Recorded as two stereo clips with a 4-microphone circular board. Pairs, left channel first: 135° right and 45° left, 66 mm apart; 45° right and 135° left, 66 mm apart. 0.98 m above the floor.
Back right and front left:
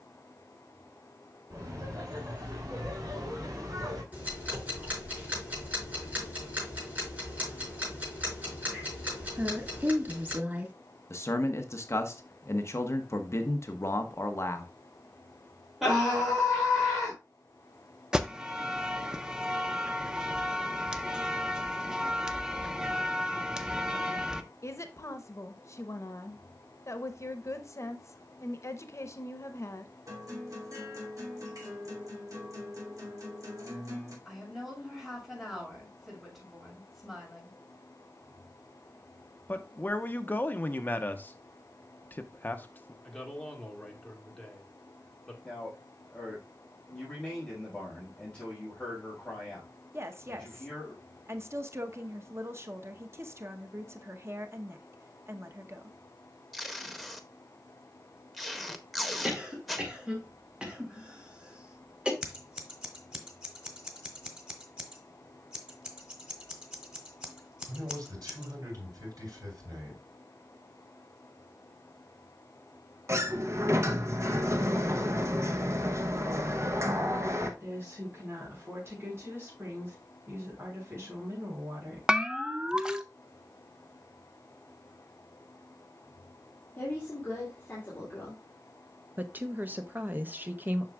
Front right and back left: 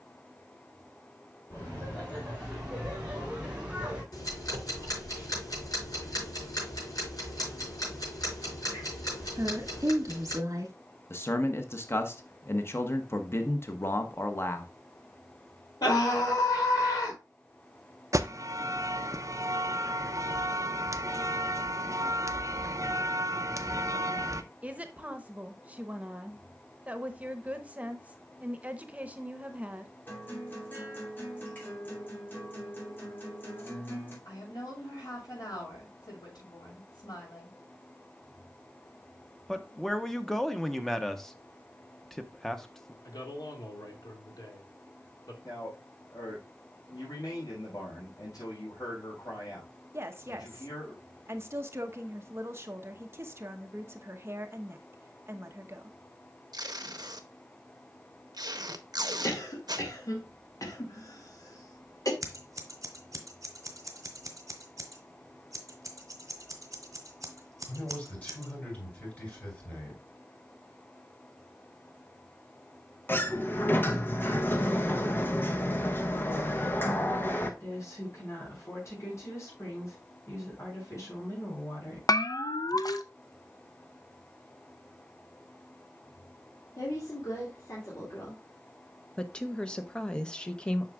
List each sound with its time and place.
1.5 s laughter: 15° left, 2 m; by 4.0 s 60° left, 3 m
4.1 s ticking: 20° right, 5 m
9.4 s a woman speaking: 100° left, 1.9 m
11.1 s a man speaking: 95° right, 0.8 m
15.8 s a scream: 40° right, 2.5 m
18.1 s an alarm: 120° left, 0.5 m
24.6 s a woman speaking: 160° right, 0.8 m
30.1 s a guitar: 15° left, 2.5 m
34.2 s a woman speaking: 45° right, 6 m
39.5 s a man speaking: 120° right, 0.7 m
43.0 s a man speaking: 55° right, 2 m
45.4 s a man speaking: 60° right, 4.5 m
49.9 s a woman speaking: 90° left, 0.9 m
56.5 s tape being pulled: 135° left, 0.8 m
59.2 s a cough: 30° right, 1.7 m
62.2 s scissors: 115° left, 1.3 m
67.7 s a man speaking: 25° left, 5.5 m
73.1 s a sliding door: 10° left, 0.8 m
77.6 s a woman speaking: 5° right, 3.5 m
82.1 s a bell: 35° right, 0.5 m
86.8 s a woman speaking: 75° right, 2.5 m
89.2 s a woman speaking: 20° left, 0.7 m